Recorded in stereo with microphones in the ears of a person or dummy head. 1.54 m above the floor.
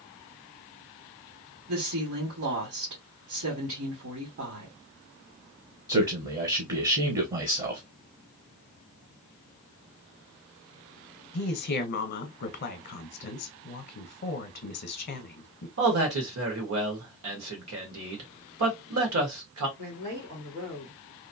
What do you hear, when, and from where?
1.7 s a woman speaking: 60° right (ahead or behind), 1.9 m
5.9 s a man speaking: 30° right (ahead or behind), 0.9 m
11.3 s a woman speaking: 50° left (ahead or behind), 0.8 m
15.8 s a man speaking: 75° right (ahead or behind), 1.5 m
19.8 s a woman speaking: 60° right (ahead or behind), 2.5 m